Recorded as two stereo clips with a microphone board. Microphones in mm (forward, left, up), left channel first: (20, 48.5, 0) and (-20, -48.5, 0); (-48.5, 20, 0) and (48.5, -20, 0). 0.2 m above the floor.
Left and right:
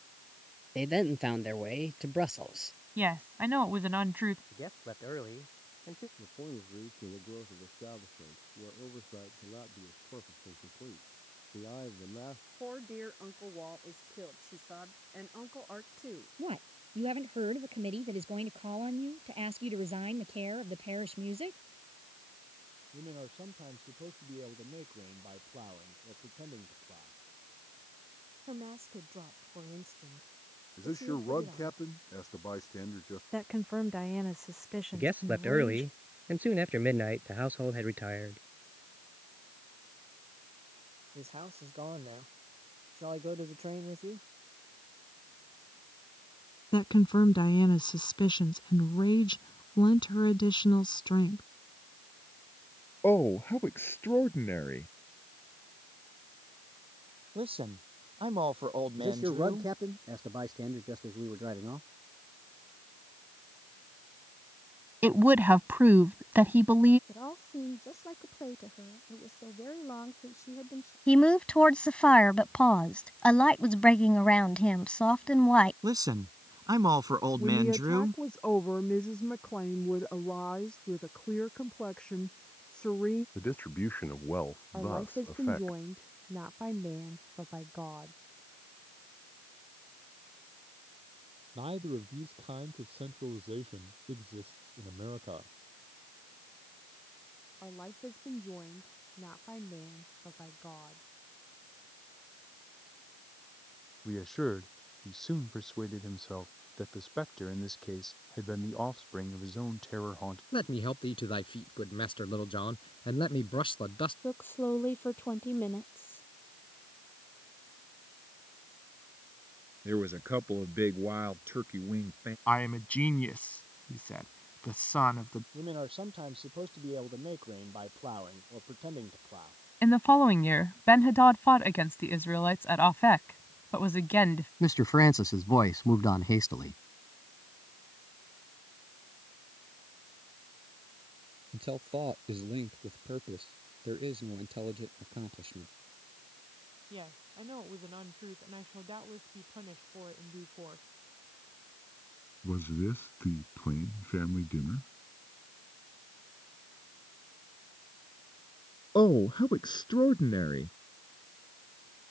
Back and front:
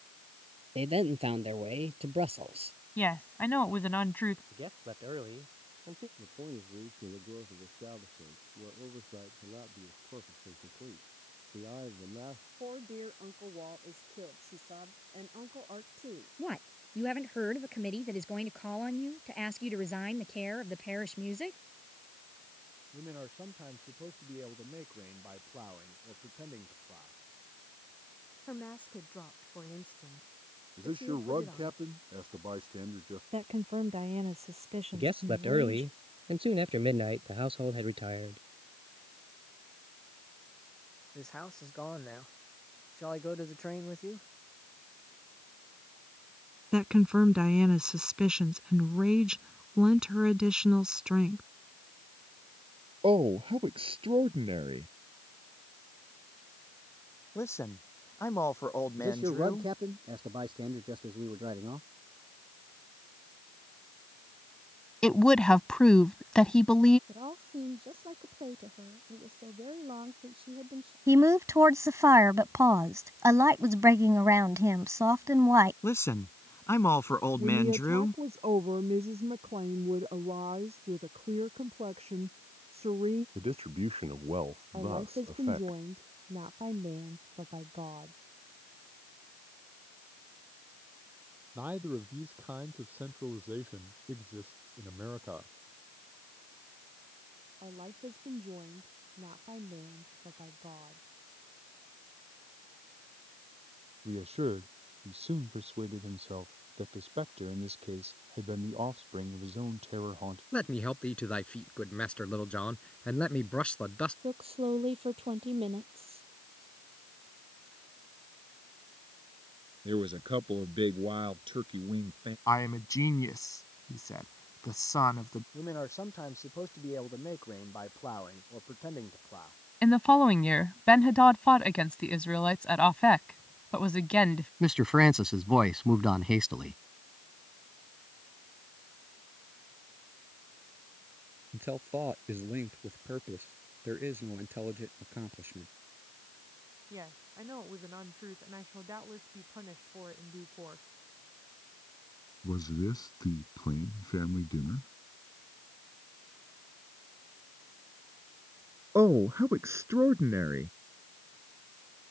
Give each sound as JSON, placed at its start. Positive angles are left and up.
{"t": 0.8, "sound": "a man speaking", "azimuth_deg": -25}
{"t": 3.0, "sound": "a woman speaking", "azimuth_deg": -155}
{"t": 4.5, "sound": "a man speaking", "azimuth_deg": 15}
{"t": 6.2, "sound": "a man speaking", "azimuth_deg": 15}
{"t": 12.6, "sound": "a woman speaking", "azimuth_deg": -30}
{"t": 16.4, "sound": "a woman speaking", "azimuth_deg": -115}
{"t": 22.9, "sound": "a man speaking", "azimuth_deg": -90}
{"t": 28.5, "sound": "a woman speaking", "azimuth_deg": -130}
{"t": 30.8, "sound": "a man speaking", "azimuth_deg": 15}
{"t": 33.3, "sound": "a woman speaking", "azimuth_deg": -25}
{"t": 34.9, "sound": "a man speaking", "azimuth_deg": -40}
{"t": 41.1, "sound": "a man speaking", "azimuth_deg": -120}
{"t": 46.7, "sound": "a woman speaking", "azimuth_deg": 60}
{"t": 53.0, "sound": "a man speaking", "azimuth_deg": 0}
{"t": 57.4, "sound": "a man speaking", "azimuth_deg": -140}
{"t": 59.0, "sound": "a man speaking", "azimuth_deg": -60}
{"t": 65.0, "sound": "a woman speaking", "azimuth_deg": -135}
{"t": 67.1, "sound": "a woman speaking", "azimuth_deg": 5}
{"t": 71.1, "sound": "a woman speaking", "azimuth_deg": 0}
{"t": 75.8, "sound": "a man speaking", "azimuth_deg": -145}
{"t": 77.4, "sound": "a woman speaking", "azimuth_deg": -15}
{"t": 83.3, "sound": "a man speaking", "azimuth_deg": -5}
{"t": 84.7, "sound": "a woman speaking", "azimuth_deg": -35}
{"t": 91.5, "sound": "a man speaking", "azimuth_deg": -95}
{"t": 97.6, "sound": "a woman speaking", "azimuth_deg": -10}
{"t": 104.0, "sound": "a man speaking", "azimuth_deg": -20}
{"t": 110.5, "sound": "a man speaking", "azimuth_deg": 80}
{"t": 114.2, "sound": "a woman speaking", "azimuth_deg": 0}
{"t": 119.8, "sound": "a man speaking", "azimuth_deg": -50}
{"t": 122.5, "sound": "a man speaking", "azimuth_deg": 135}
{"t": 125.5, "sound": "a man speaking", "azimuth_deg": -140}
{"t": 129.8, "sound": "a woman speaking", "azimuth_deg": 95}
{"t": 134.6, "sound": "a man speaking", "azimuth_deg": 60}
{"t": 141.5, "sound": "a man speaking", "azimuth_deg": -90}
{"t": 146.9, "sound": "a woman speaking", "azimuth_deg": -80}
{"t": 152.4, "sound": "a man speaking", "azimuth_deg": 130}
{"t": 158.9, "sound": "a man speaking", "azimuth_deg": 35}